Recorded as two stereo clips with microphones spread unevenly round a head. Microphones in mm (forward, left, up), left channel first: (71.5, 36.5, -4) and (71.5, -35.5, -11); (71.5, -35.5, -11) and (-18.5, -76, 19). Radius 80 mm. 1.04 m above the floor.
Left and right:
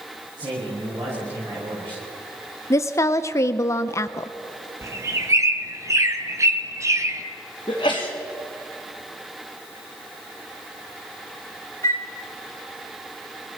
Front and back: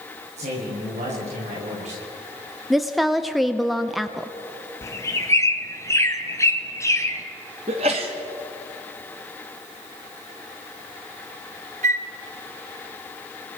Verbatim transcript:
Maybe he wasn't anti-horse. This fella tree belonged apple.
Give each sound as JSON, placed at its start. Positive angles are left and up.
{"t": 0.4, "sound": "a man speaking", "azimuth_deg": -150, "distance_m": 8.0}
{"t": 2.7, "sound": "a woman speaking", "azimuth_deg": 85, "distance_m": 0.6}
{"t": 4.8, "sound": "a bird", "azimuth_deg": -40, "distance_m": 2.0}
{"t": 7.7, "sound": "a sneeze", "azimuth_deg": 145, "distance_m": 2.0}
{"t": 11.8, "sound": "a flute", "azimuth_deg": 165, "distance_m": 0.6}